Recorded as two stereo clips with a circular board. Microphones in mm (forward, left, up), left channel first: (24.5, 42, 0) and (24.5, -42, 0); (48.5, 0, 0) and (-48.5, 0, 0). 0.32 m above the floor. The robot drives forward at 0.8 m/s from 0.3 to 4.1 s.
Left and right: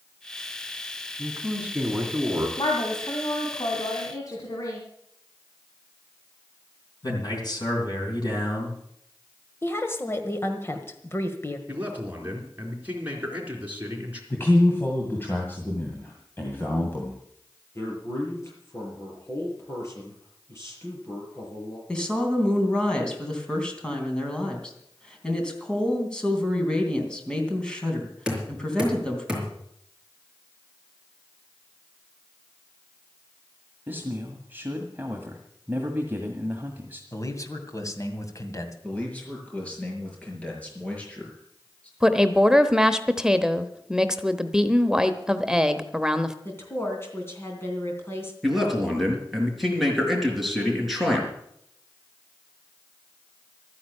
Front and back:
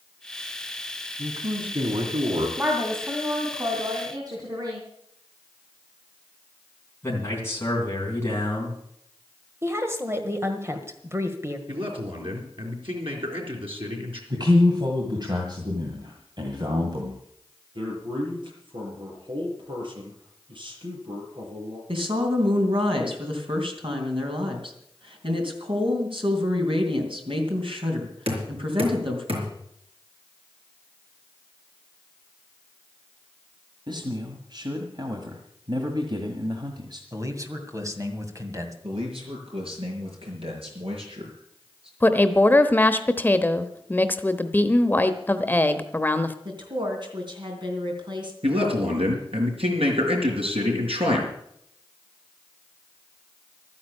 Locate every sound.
1.2 s a man speaking: 155° right, 3 m; by 2.5 s 165° right, 4 m
2.6 s a woman speaking: 105° left, 2 m; by 4.8 s 135° left, 2.5 m
7.0 s a man speaking: 60° left, 3.5 m
9.6 s a woman speaking: 135° left, 1.6 m
11.7 s a man speaking: 160° right, 4 m
14.3 s a man speaking: 150° left, 2.5 m
17.8 s a man speaking: 145° left, 6 m
21.9 s a woman speaking: 170° left, 3 m
28.3 s knocking: 170° right, 4.5 m
33.9 s a man speaking: 150° right, 1.6 m
37.1 s a man speaking: 130° left, 2 m
38.8 s a man speaking: 165° left, 6 m
42.0 s a woman speaking: 25° right, 0.9 m
46.5 s a woman speaking: 150° left, 3 m
48.4 s a man speaking: straight behind, 4.5 m